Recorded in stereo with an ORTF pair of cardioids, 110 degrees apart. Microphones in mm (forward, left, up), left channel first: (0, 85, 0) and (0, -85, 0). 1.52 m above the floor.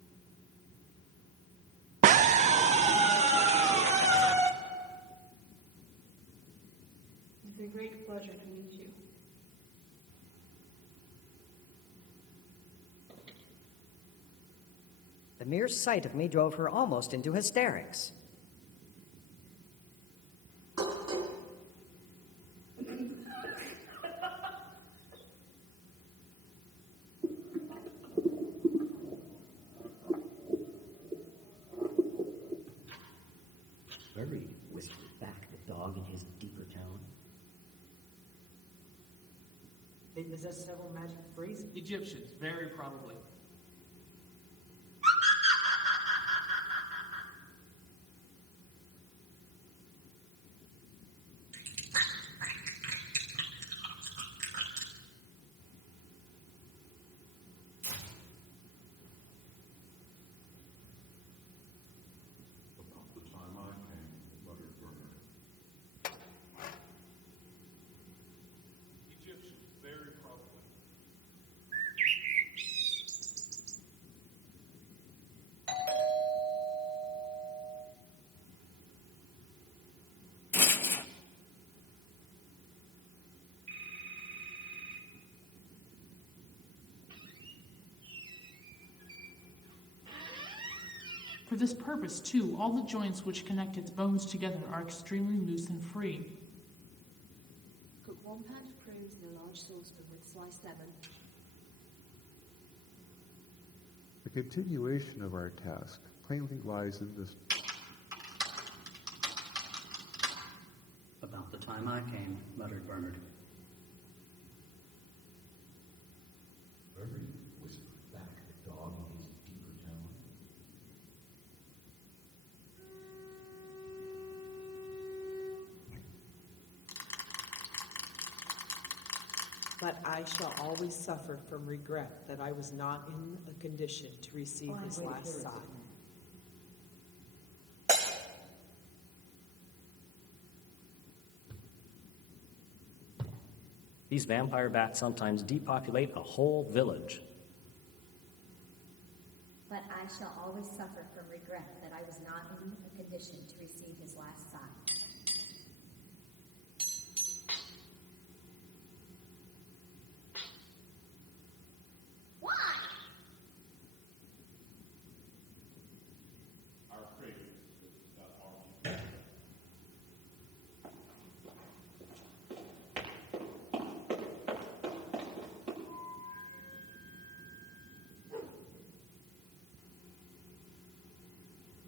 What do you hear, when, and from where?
2.0 s a scream: 50° right, 0.5 m; by 4.5 s 40° right, 3 m
7.4 s a woman speaking: 55° right, 6 m
13.1 s breathing: 45° right, 7 m
15.4 s a man speaking: 50° left, 0.7 m
20.8 s dishes clattering: 30° right, 9 m
22.8 s laughter: 70° right, 8.5 m
27.2 s boiling: 20° right, 1.8 m
32.7 s ticking: 40° right, 9 m
34.1 s a man speaking: 45° right, 1.8 m
40.1 s a man speaking: 45° right, 5.5 m
41.7 s a man speaking: 10° right, 3.5 m
45.0 s a scream: 45° right, 8 m
51.5 s chewing: 55° right, 4 m
57.8 s tearing paper: 55° right, 5.5 m
62.8 s a man speaking: 35° right, 4.5 m
66.0 s a clink: 65° left, 1.2 m
69.1 s a man speaking: 50° right, 6.5 m
71.7 s a bird: 45° right, 0.6 m
75.7 s a doorbell: 65° right, 9 m
80.5 s a rattle: 15° left, 0.8 m
83.7 s a phone ringing: 45° right, 4 m
87.1 s a squeak: 30° right, 1.6 m
91.5 s a woman speaking: 5° left, 2.5 m
98.0 s a woman speaking: 70° right, 2 m
101.0 s a snare drum: 55° right, 9.5 m
104.2 s a man speaking: 25° left, 0.8 m
107.5 s typing on a keyboard: 25° right, 4.5 m
111.2 s a man speaking: 55° right, 3 m
116.9 s a man speaking: 35° right, 6.5 m
122.8 s a violin: 25° right, 8 m
125.9 s ticking: 15° left, 2 m
129.8 s a woman speaking: 45° left, 1.3 m
134.7 s a woman speaking: 25° right, 2.5 m
137.9 s breaking glass: 40° right, 4.5 m
141.5 s a thud: 25° right, 4.5 m
144.1 s a man speaking: 65° left, 0.8 m
149.7 s a woman speaking: 60° right, 2.5 m
154.9 s tapping: 40° right, 7 m
157.5 s dishes clattering: 10° right, 2.5 m
162.4 s a shout: 70° right, 2 m
166.9 s a man speaking: 55° right, 8 m
168.8 s a thud: 70° right, 5.5 m
170.8 s running footsteps: 45° right, 8.5 m
175.8 s a flute: 65° right, 5 m
178.3 s a whoosh: 60° right, 5.5 m